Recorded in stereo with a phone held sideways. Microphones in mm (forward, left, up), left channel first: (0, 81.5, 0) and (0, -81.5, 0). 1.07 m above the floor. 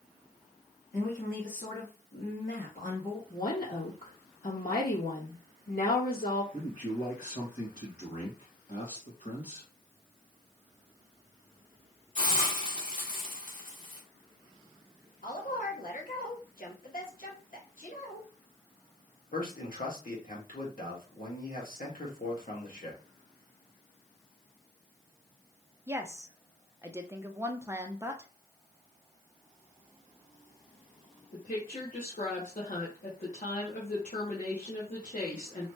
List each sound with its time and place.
0.9 s a woman speaking: 60° left (ahead or behind), 1.4 m
3.3 s a woman speaking: 70° left (ahead or behind), 1.5 m
6.5 s a man speaking: 60° left (ahead or behind), 1.8 m
12.2 s a hiss: 55° left (ahead or behind), 1.8 m
15.2 s a woman speaking: 65° left (ahead or behind), 1.2 m
19.3 s a man speaking: 65° left (ahead or behind), 1.6 m
25.9 s a woman speaking: 15° right (ahead or behind), 0.6 m
31.3 s a woman speaking: 60° left (ahead or behind), 1.2 m